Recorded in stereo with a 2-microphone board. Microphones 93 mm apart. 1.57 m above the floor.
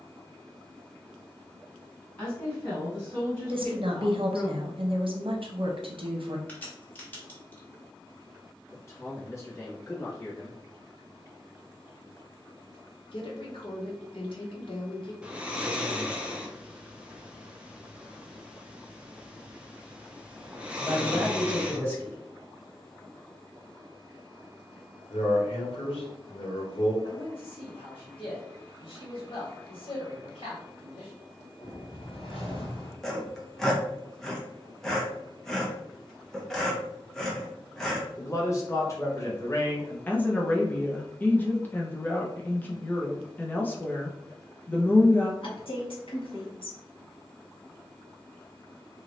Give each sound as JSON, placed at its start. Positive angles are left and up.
{"t": 2.2, "sound": "a woman speaking", "side_deg": 35, "distance_m": 1.9}
{"t": 3.5, "sound": "a woman speaking", "side_deg": -70, "distance_m": 0.7}
{"t": 6.5, "sound": "a crack", "side_deg": 20, "distance_m": 1.0}
{"t": 8.7, "sound": "a man speaking", "side_deg": 30, "distance_m": 1.1}
{"t": 13.1, "sound": "a woman speaking", "side_deg": 65, "distance_m": 1.0}
{"t": 15.2, "sound": "snoring", "side_deg": -10, "distance_m": 0.5}
{"t": 20.8, "sound": "a man speaking", "side_deg": 25, "distance_m": 1.8}
{"t": 25.1, "sound": "a man speaking", "side_deg": 80, "distance_m": 1.4}
{"t": 27.0, "sound": "a man speaking", "side_deg": 80, "distance_m": 1.3}
{"t": 31.6, "sound": "a whoosh", "side_deg": 65, "distance_m": 1.4}
{"t": 33.0, "sound": "sawing", "side_deg": 5, "distance_m": 0.8}
{"t": 38.2, "sound": "a man speaking", "side_deg": 35, "distance_m": 0.7}
{"t": 40.1, "sound": "a woman speaking", "side_deg": 20, "distance_m": 0.7}
{"t": 45.4, "sound": "a woman speaking", "side_deg": 75, "distance_m": 1.5}